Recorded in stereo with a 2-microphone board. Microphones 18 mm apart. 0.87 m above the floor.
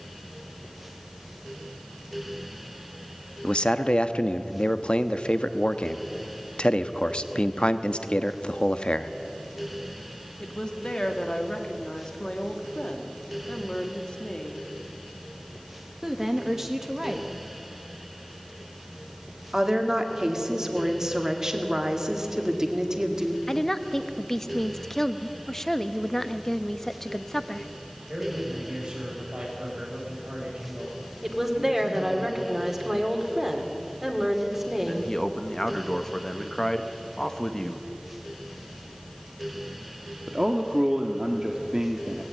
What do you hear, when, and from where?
3.4 s a man speaking: 70° left (ahead or behind), 0.9 m
10.4 s a woman speaking: 50° left (ahead or behind), 2 m
16.0 s a woman speaking: 20° right (ahead or behind), 1.3 m
19.5 s a woman speaking: 30° right (ahead or behind), 2 m
23.5 s a woman speaking: 25° left (ahead or behind), 1.0 m
28.1 s a man speaking: 80° right, 5 m
31.2 s a woman speaking: 15° right (ahead or behind), 2 m
34.9 s a man speaking: 25° left (ahead or behind), 1.3 m
40.3 s a man speaking: 40° right (ahead or behind), 1.4 m